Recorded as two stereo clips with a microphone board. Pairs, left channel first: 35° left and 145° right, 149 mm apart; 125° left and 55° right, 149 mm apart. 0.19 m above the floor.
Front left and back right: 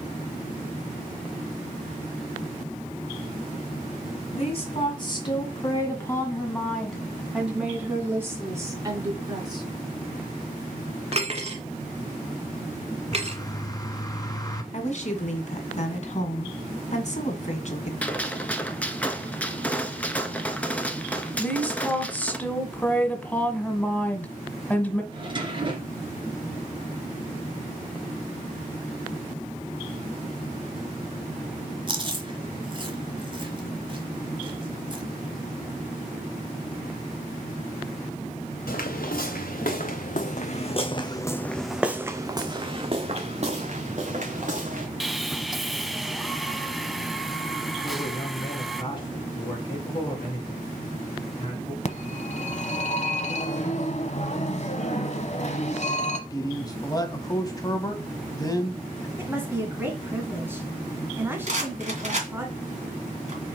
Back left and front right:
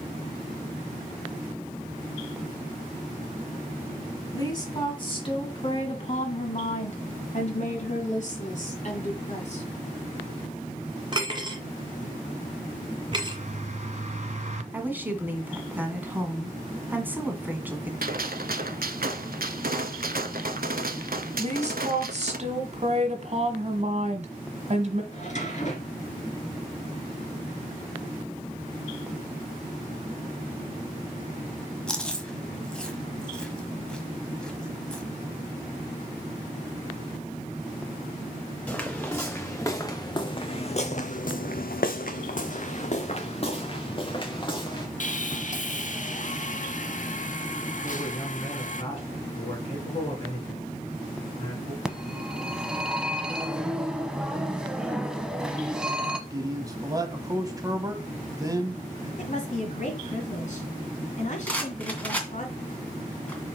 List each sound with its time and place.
4.3 s a woman speaking: 65° left, 2.5 m; by 9.7 s 155° left, 3.5 m
11.1 s cutlery clinking: 110° right, 1.4 m
13.1 s a bird: 25° right, 1.0 m
14.7 s a woman speaking: 20° left, 1.6 m
18.0 s a gunshot: 45° right, 0.7 m
21.4 s a woman speaking: 40° right, 1.5 m
25.1 s a drawer: 160° left, 2 m
31.9 s chewing: 155° right, 1.1 m
38.7 s footsteps: 45° left, 1.6 m; by 44.9 s 175° right, 2.0 m
45.0 s sawing: 125° left, 0.6 m
47.8 s a man speaking: 85° left, 2 m
51.9 s a phone ringing: 30° left, 0.9 m
56.3 s a man speaking: 10° right, 1.2 m
59.2 s a woman speaking: 140° left, 2 m
61.5 s a rattle: 155° right, 2.5 m